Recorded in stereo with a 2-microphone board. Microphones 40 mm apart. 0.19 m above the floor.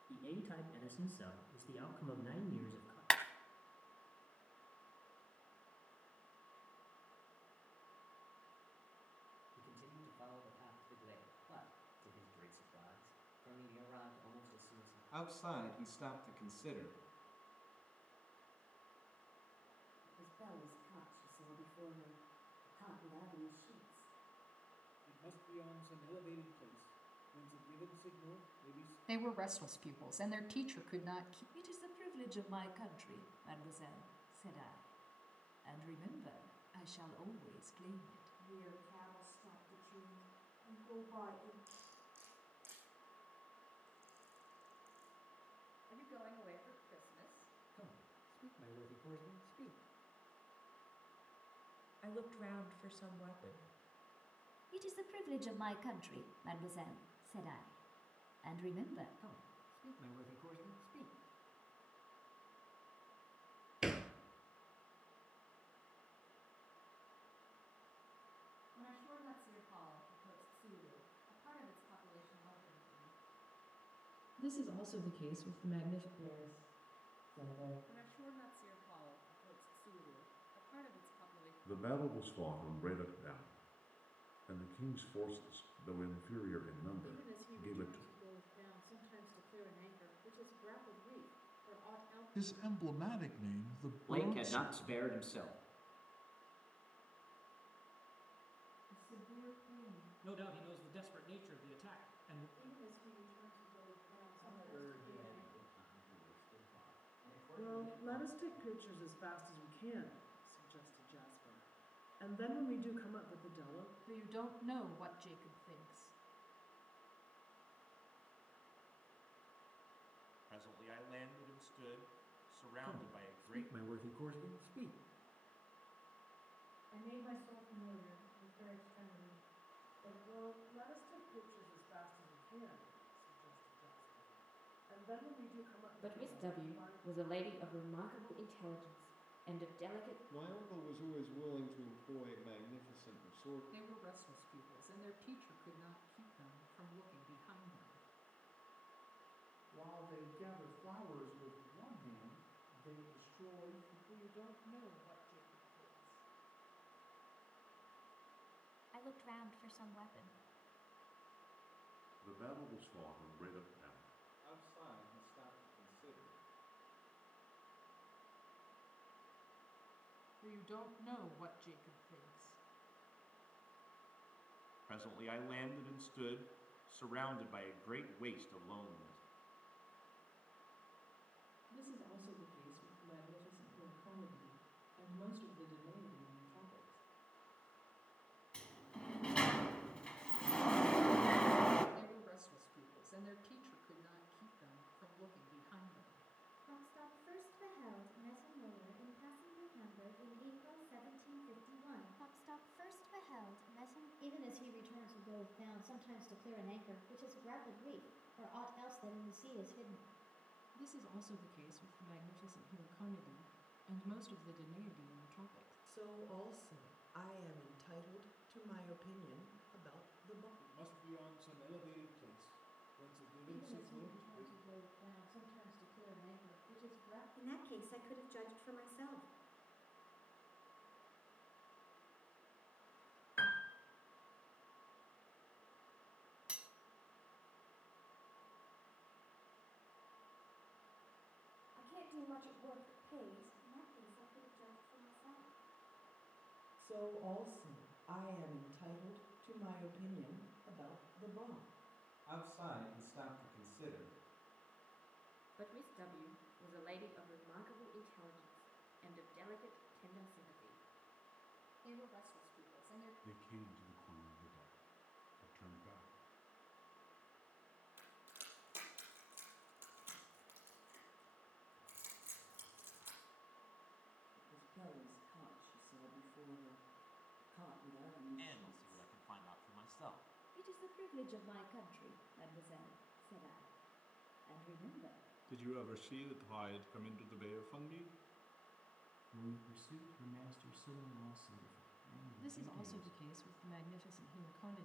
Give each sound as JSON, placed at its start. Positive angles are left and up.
{"t": 0.1, "sound": "a man speaking", "side_deg": 45, "distance_m": 3.0}
{"t": 3.1, "sound": "a clap", "side_deg": 20, "distance_m": 0.8}
{"t": 9.6, "sound": "a man speaking", "side_deg": -65, "distance_m": 4.0}
{"t": 15.1, "sound": "a man speaking", "side_deg": 5, "distance_m": 1.8}
{"t": 20.1, "sound": "a woman speaking", "side_deg": -60, "distance_m": 8.0}
{"t": 25.1, "sound": "a man speaking", "side_deg": 65, "distance_m": 3.0}
{"t": 29.1, "sound": "a woman speaking", "side_deg": -20, "distance_m": 1.0}
{"t": 31.5, "sound": "a woman speaking", "side_deg": -5, "distance_m": 1.7}
{"t": 38.4, "sound": "a woman speaking", "side_deg": -80, "distance_m": 7.5}
{"t": 41.7, "sound": "cutlery clinking", "side_deg": -85, "distance_m": 6.0}
{"t": 45.9, "sound": "a woman speaking", "side_deg": -40, "distance_m": 3.5}
{"t": 47.8, "sound": "a man speaking", "side_deg": 20, "distance_m": 2.5}
{"t": 52.0, "sound": "a woman speaking", "side_deg": 15, "distance_m": 2.0}
{"t": 54.7, "sound": "a woman speaking", "side_deg": -10, "distance_m": 1.0}
{"t": 59.2, "sound": "a man speaking", "side_deg": -30, "distance_m": 1.8}
{"t": 63.8, "sound": "a thud", "side_deg": -15, "distance_m": 0.9}
{"t": 68.8, "sound": "a woman speaking", "side_deg": -35, "distance_m": 6.5}
{"t": 74.4, "sound": "a woman speaking", "side_deg": 15, "distance_m": 3.0}
{"t": 76.2, "sound": "a woman speaking", "side_deg": -55, "distance_m": 6.0}
{"t": 77.9, "sound": "a woman speaking", "side_deg": 50, "distance_m": 3.0}
{"t": 81.7, "sound": "a man speaking", "side_deg": 60, "distance_m": 2.0}
{"t": 87.0, "sound": "a woman speaking", "side_deg": -55, "distance_m": 3.0}
{"t": 92.3, "sound": "a man speaking", "side_deg": 15, "distance_m": 1.0}
{"t": 94.1, "sound": "a man speaking", "side_deg": 20, "distance_m": 1.9}
{"t": 98.9, "sound": "a woman speaking", "side_deg": -35, "distance_m": 6.5}
{"t": 100.2, "sound": "a man speaking", "side_deg": 0, "distance_m": 2.0}
{"t": 102.6, "sound": "a woman speaking", "side_deg": -80, "distance_m": 7.5}
{"t": 104.4, "sound": "a man speaking", "side_deg": -70, "distance_m": 7.0}
{"t": 107.6, "sound": "a woman speaking", "side_deg": 60, "distance_m": 3.0}
{"t": 114.1, "sound": "a woman speaking", "side_deg": -10, "distance_m": 1.1}
{"t": 120.5, "sound": "a man speaking", "side_deg": -10, "distance_m": 1.5}
{"t": 122.8, "sound": "a man speaking", "side_deg": -50, "distance_m": 1.9}
{"t": 126.9, "sound": "a woman speaking", "side_deg": -80, "distance_m": 8.0}
{"t": 130.2, "sound": "a woman speaking", "side_deg": -55, "distance_m": 8.0}
{"t": 136.0, "sound": "a woman speaking", "side_deg": 0, "distance_m": 4.0}
{"t": 140.3, "sound": "a man speaking", "side_deg": 30, "distance_m": 3.5}
{"t": 143.7, "sound": "a woman speaking", "side_deg": -55, "distance_m": 1.6}
{"t": 149.7, "sound": "a man speaking", "side_deg": -60, "distance_m": 9.5}
{"t": 154.1, "sound": "a woman speaking", "side_deg": 55, "distance_m": 3.0}
{"t": 158.9, "sound": "a woman speaking", "side_deg": 25, "distance_m": 1.1}
{"t": 162.2, "sound": "a man speaking", "side_deg": -50, "distance_m": 2.5}
{"t": 164.4, "sound": "a man speaking", "side_deg": -40, "distance_m": 6.0}
{"t": 170.4, "sound": "a woman speaking", "side_deg": 25, "distance_m": 1.6}
{"t": 174.9, "sound": "a man speaking", "side_deg": 35, "distance_m": 1.2}
{"t": 181.7, "sound": "a woman speaking", "side_deg": -40, "distance_m": 6.5}
{"t": 188.5, "sound": "a sliding door", "side_deg": 25, "distance_m": 1.4}
{"t": 191.9, "sound": "a woman speaking", "side_deg": -20, "distance_m": 3.0}
{"t": 196.7, "sound": "a woman speaking", "side_deg": -65, "distance_m": 3.5}
{"t": 202.2, "sound": "a woman speaking", "side_deg": -5, "distance_m": 1.2}
{"t": 204.2, "sound": "a woman speaking", "side_deg": -25, "distance_m": 4.5}
{"t": 210.8, "sound": "a woman speaking", "side_deg": -15, "distance_m": 1.9}
{"t": 215.9, "sound": "a woman speaking", "side_deg": 5, "distance_m": 2.0}
{"t": 220.6, "sound": "a man speaking", "side_deg": -25, "distance_m": 4.5}
{"t": 223.5, "sound": "a woman speaking", "side_deg": -40, "distance_m": 4.0}
{"t": 227.4, "sound": "a woman speaking", "side_deg": 60, "distance_m": 3.0}
{"t": 233.4, "sound": "a piano", "side_deg": 65, "distance_m": 1.6}
{"t": 236.5, "sound": "cutlery clinking", "side_deg": -30, "distance_m": 0.8}
{"t": 241.8, "sound": "a woman speaking", "side_deg": -55, "distance_m": 5.5}
{"t": 243.6, "sound": "a woman speaking", "side_deg": -60, "distance_m": 7.5}
{"t": 246.8, "sound": "a woman speaking", "side_deg": -55, "distance_m": 5.0}
{"t": 252.3, "sound": "a man speaking", "side_deg": -75, "distance_m": 7.0}
{"t": 255.6, "sound": "a woman speaking", "side_deg": -35, "distance_m": 3.0}
{"t": 261.8, "sound": "a woman speaking", "side_deg": -40, "distance_m": 6.0}
{"t": 263.2, "sound": "a man speaking", "side_deg": 30, "distance_m": 1.5}
{"t": 268.0, "sound": "a crack", "side_deg": -70, "distance_m": 5.0}
{"t": 274.4, "sound": "a woman speaking", "side_deg": -65, "distance_m": 2.5}
{"t": 278.4, "sound": "a man speaking", "side_deg": 25, "distance_m": 1.2}
{"t": 280.6, "sound": "a woman speaking", "side_deg": 35, "distance_m": 4.5}
{"t": 285.5, "sound": "a man speaking", "side_deg": -10, "distance_m": 1.4}
{"t": 289.3, "sound": "a man speaking", "side_deg": -35, "distance_m": 1.7}
{"t": 292.4, "sound": "a woman speaking", "side_deg": 15, "distance_m": 1.1}